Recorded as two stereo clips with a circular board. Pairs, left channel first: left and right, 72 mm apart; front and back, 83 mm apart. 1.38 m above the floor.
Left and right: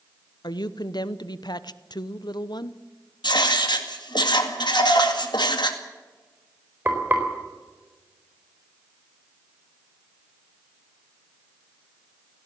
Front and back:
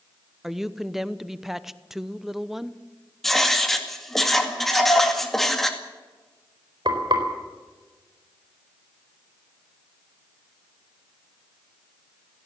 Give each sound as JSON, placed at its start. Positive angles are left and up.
{"t": 0.4, "sound": "a woman speaking", "azimuth_deg": 95, "distance_m": 0.9}
{"t": 3.2, "sound": "writing", "azimuth_deg": 90, "distance_m": 2.0}
{"t": 4.7, "sound": "a cat meowing", "azimuth_deg": -105, "distance_m": 9.0}
{"t": 6.8, "sound": "frying", "azimuth_deg": -155, "distance_m": 4.0}